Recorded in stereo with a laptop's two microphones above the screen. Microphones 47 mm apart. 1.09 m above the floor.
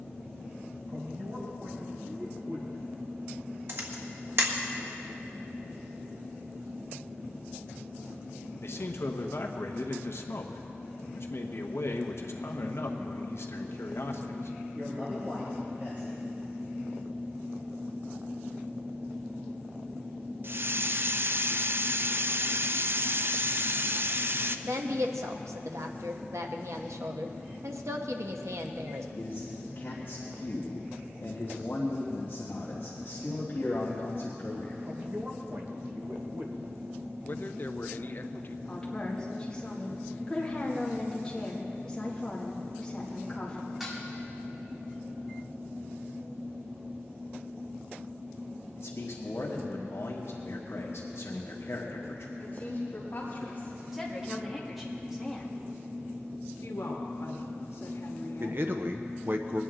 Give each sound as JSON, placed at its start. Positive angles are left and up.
{"t": 0.9, "sound": "a man speaking", "side_deg": -80, "distance_m": 5.5}
{"t": 3.7, "sound": "a camera shutter", "side_deg": -55, "distance_m": 1.7}
{"t": 8.6, "sound": "a man speaking", "side_deg": 65, "distance_m": 1.0}
{"t": 14.8, "sound": "a man speaking", "side_deg": -40, "distance_m": 2.5}
{"t": 20.4, "sound": "a hiss", "side_deg": -50, "distance_m": 0.5}
{"t": 24.7, "sound": "a woman speaking", "side_deg": -85, "distance_m": 1.1}
{"t": 29.2, "sound": "a man speaking", "side_deg": 40, "distance_m": 1.5}
{"t": 34.8, "sound": "a man speaking", "side_deg": -45, "distance_m": 1.4}
{"t": 37.2, "sound": "a man speaking", "side_deg": 45, "distance_m": 0.5}
{"t": 38.6, "sound": "a woman speaking", "side_deg": 15, "distance_m": 2.0}
{"t": 43.8, "sound": "dishes clattering", "side_deg": -5, "distance_m": 1.6}
{"t": 48.8, "sound": "a man speaking", "side_deg": 65, "distance_m": 1.6}
{"t": 52.4, "sound": "a woman speaking", "side_deg": 35, "distance_m": 2.5}
{"t": 53.9, "sound": "a woman speaking", "side_deg": -5, "distance_m": 1.6}
{"t": 56.6, "sound": "a woman speaking", "side_deg": 75, "distance_m": 2.0}
{"t": 58.4, "sound": "a man speaking", "side_deg": -50, "distance_m": 0.8}